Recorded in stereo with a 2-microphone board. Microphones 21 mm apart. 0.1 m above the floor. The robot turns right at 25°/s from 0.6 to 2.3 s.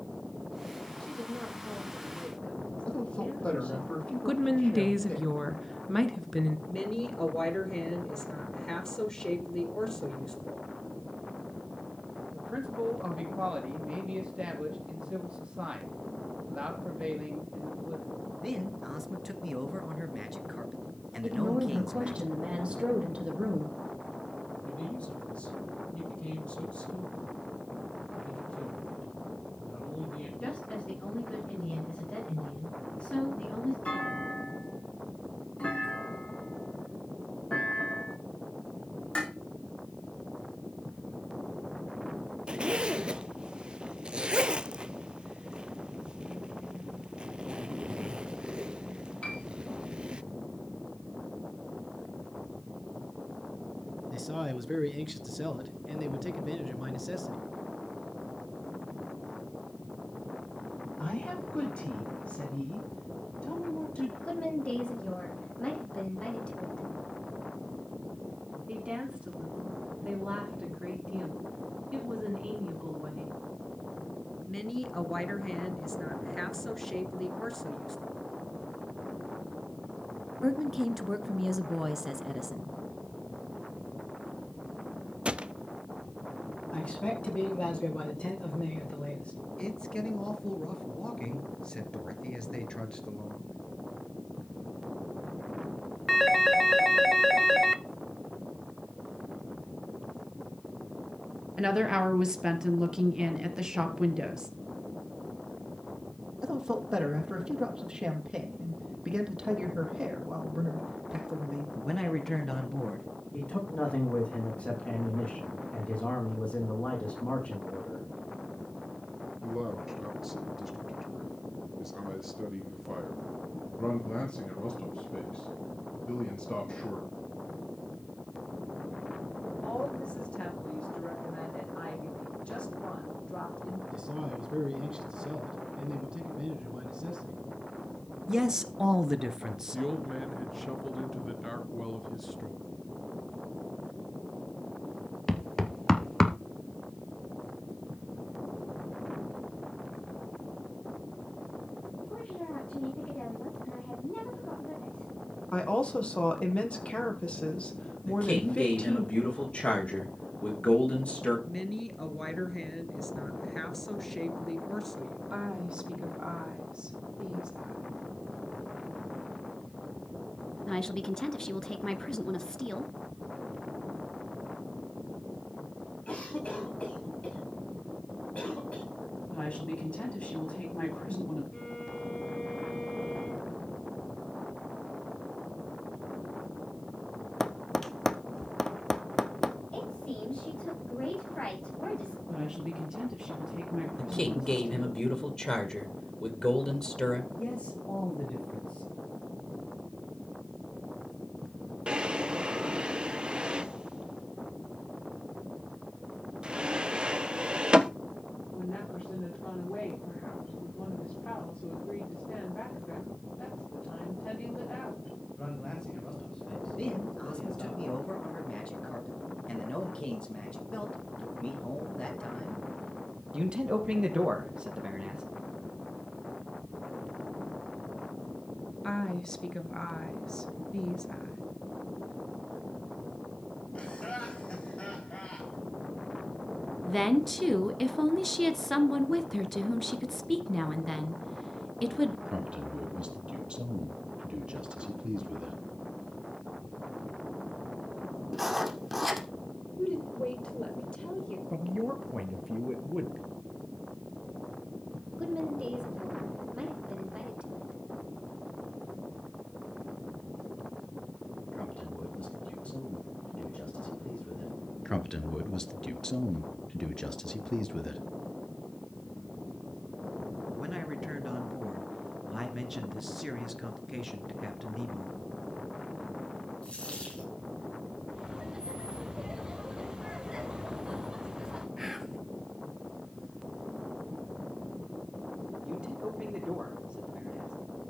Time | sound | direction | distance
1.0 | a woman speaking | 55° left | 5 m
2.9 | a man speaking | 70° left (ahead or behind) | 4.5 m
4.2 | a woman speaking | centre (ahead or behind) | 1.4 m
6.7 | a woman speaking | 30° left (ahead or behind) | 2.5 m
12.3 | a man speaking | 60° right (ahead or behind) | 3.5 m
18.4 | a man speaking | 20° right (ahead or behind) | 1.3 m
21.2 | a woman speaking | 70° right (ahead or behind) | 4 m
24.6 | a man speaking | 70° left (ahead or behind) | 5.5 m
30.4 | a woman speaking | 60° left (ahead or behind) | 8.5 m
33.9 | a clunk | 70° left (ahead or behind) | 7.5 m
39.1 | dishes clattering | 55° left (ahead or behind) | 5 m
42.5 | a zipper | 55° right (ahead or behind) | 0.5 m
49.2 | a piano | 70° left (ahead or behind) | 3.5 m
54.1 | a man speaking | 5° right (ahead or behind) | 1.3 m
61.0 | a woman speaking | 80° left | 8.5 m
64.2 | a woman speaking | 60° left (ahead or behind) | 5.5 m
68.7 | a woman speaking | 65° right (ahead or behind) | 5 m
74.5 | a woman speaking | 10° left (ahead or behind) | 1.3 m
80.4 | a woman speaking | 20° right (ahead or behind) | 1.1 m
85.2 | a gunshot | 70° right (ahead or behind) | 0.5 m
86.7 | a man speaking | 65° left (ahead or behind) | 7 m
89.6 | a man speaking | 40° left (ahead or behind) | 2 m
96.1 | a phone ringing | 5° left (ahead or behind) | 0.8 m
101.6 | a woman speaking | 40° right (ahead or behind) | 2.5 m
106.4 | a man speaking | 45° right (ahead or behind) | 3 m
111.8 | a man speaking | 15° left (ahead or behind) | 1.7 m
113.3 | a man speaking | 75° left (ahead or behind) | 5 m
119.4 | a man speaking | 20° right (ahead or behind) | 1.9 m
123.8 | a man speaking | 55° left (ahead or behind) | 4 m
129.6 | a woman speaking | 70° left (ahead or behind) | 6 m
133.9 | a man speaking | 40° right (ahead or behind) | 4 m
138.3 | a man speaking | 35° right (ahead or behind) | 1.2 m
139.7 | a man speaking | 5° right (ahead or behind) | 1.1 m
145.3 | knocking | 20° left (ahead or behind) | 1.3 m
152.0 | a woman speaking | 80° left | 6.5 m
155.5 | a woman speaking | 70° left (ahead or behind) | 3 m
158.1 | a man speaking | 75° left (ahead or behind) | 6 m
161.5 | a woman speaking | 10° left (ahead or behind) | 1.9 m
165.3 | a woman speaking | 55° right (ahead or behind) | 4.5 m
170.7 | a woman speaking | 25° left (ahead or behind) | 1.1 m
176.1 | a cough | 80° left | 9 m
179.3 | a woman speaking | 75° left (ahead or behind) | 7 m
181.5 | a violin | 80° left | 9 m
187.4 | tapping | 20° left (ahead or behind) | 0.8 m
189.7 | a woman speaking | 65° left (ahead or behind) | 8.5 m
192.3 | a woman speaking | 40° right (ahead or behind) | 2 m
194.0 | a man speaking | 35° left (ahead or behind) | 2.5 m
197.4 | a man speaking | 80° left | 7 m
201.9 | a drawer | 55° right (ahead or behind) | 0.9 m
208.5 | a woman speaking | 80° left | 6 m
215.4 | a man speaking | 35° left (ahead or behind) | 3.5 m
216.7 | a man speaking | 55° left (ahead or behind) | 4 m
223.3 | a man speaking | 60° right (ahead or behind) | 3 m
228.8 | a woman speaking | 30° left (ahead or behind) | 1.8 m
233.8 | laughter | 75° left (ahead or behind) | 5 m
236.8 | a woman speaking | 5° left (ahead or behind) | 1.3 m
242.2 | a man speaking | 60° right (ahead or behind) | 3 m
248.3 | writing | 10° right (ahead or behind) | 2.5 m
249.8 | a woman speaking | 55° left (ahead or behind) | 3.5 m
251.5 | a man speaking | 25° right (ahead or behind) | 1.5 m
255.2 | a woman speaking | 70° right (ahead or behind) | 4.5 m
261.5 | a man speaking | 80° left | 7.5 m
264.9 | a man speaking | 25° left (ahead or behind) | 1.3 m
270.5 | a man speaking | 20° right (ahead or behind) | 1.7 m
276.6 | a dropped coin | 85° left | 8 m
278.1 | laughter | 35° right (ahead or behind) | 3.5 m
281.8 | whispering | 20° right (ahead or behind) | 2 m
285.6 | a man speaking | 60° right (ahead or behind) | 4.5 m